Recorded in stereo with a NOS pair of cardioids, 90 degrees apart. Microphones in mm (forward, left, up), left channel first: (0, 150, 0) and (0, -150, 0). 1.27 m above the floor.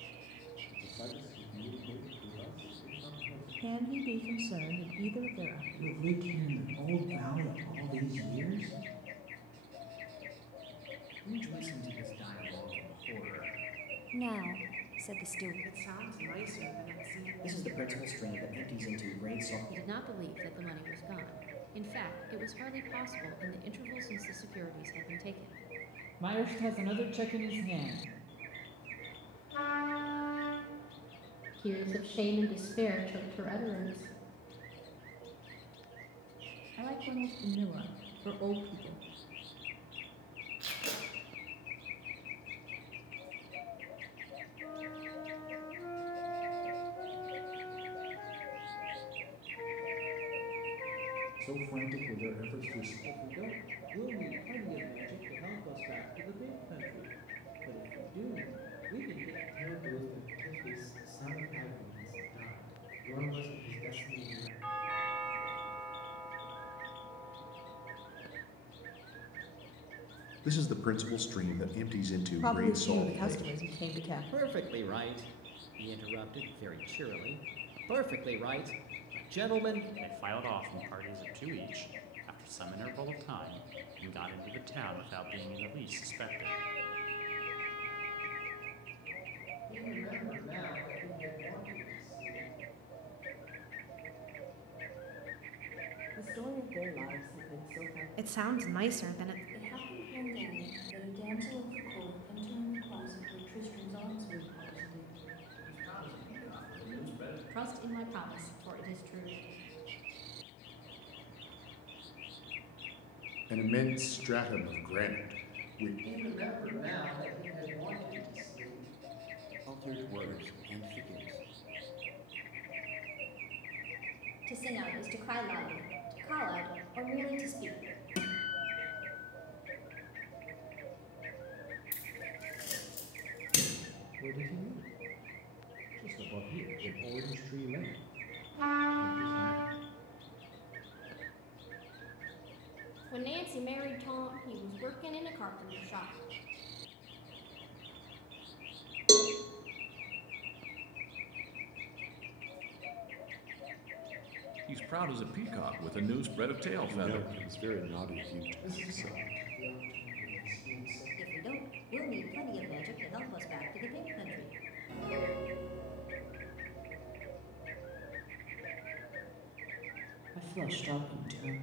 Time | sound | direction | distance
0.7 | a man speaking | 20° left | 1.4 m
3.6 | a woman speaking | 20° right | 0.6 m
5.7 | a man speaking | 65° right | 1.0 m
11.2 | a man speaking | 25° left | 1.2 m
14.1 | a woman speaking | straight ahead | 0.6 m
15.7 | a woman speaking | 65° right | 1.3 m
17.4 | a man speaking | 25° left | 1.4 m
19.7 | a woman speaking | 35° right | 0.6 m
26.2 | a man speaking | 20° right | 0.7 m
29.5 | a trumpet | 55° left | 3 m
31.6 | a woman speaking | 5° left | 1.0 m
36.8 | a woman speaking | 35° right | 0.7 m
40.6 | tape being pulled | 45° right | 1.4 m
44.6 | a flute | 10° left | 1.0 m
51.4 | a man speaking | straight ahead | 1.1 m
53.0 | a woman speaking | 35° right | 0.9 m
59.4 | a man speaking | 35° left | 2.5 m
64.6 | a doorbell | 5° right | 1.9 m
70.5 | a man speaking | 40° left | 0.8 m
72.4 | a woman speaking | 15° left | 0.8 m
74.3 | a man speaking | 50° right | 0.7 m
80.0 | a man speaking | 60° right | 0.7 m
86.2 | a trumpet | 30° right | 4.5 m
89.7 | a woman speaking | 15° left | 3.5 m
96.2 | a woman speaking | 5° right | 1.0 m
98.2 | a woman speaking | 60° right | 0.6 m
99.5 | a woman speaking | 5° left | 2.5 m
105.7 | a man speaking | 50° left | 4.5 m
107.5 | a woman speaking | 70° right | 1.2 m
113.5 | a man speaking | 65° left | 0.7 m
116.0 | a woman speaking | 50° right | 3.5 m
119.7 | a man speaking | 20° right | 0.9 m
124.5 | a woman speaking | 15° right | 1.9 m
128.2 | a guitar | 25° left | 0.6 m
131.9 | scissors | 60° left | 2.5 m
134.2 | a man speaking | 25° right | 0.7 m
138.6 | a trumpet | 60° right | 1.0 m
143.1 | a woman speaking | 20° left | 0.7 m
149.1 | a cowbell | 15° right | 0.6 m
154.7 | a man speaking | 40° right | 0.7 m
156.9 | a man speaking | 30° right | 0.6 m
158.6 | a man speaking | 45° left | 2 m
161.2 | a woman speaking | 45° left | 1.2 m
164.9 | a piano | 25° right | 3 m
170.3 | a woman speaking | 20° right | 1.3 m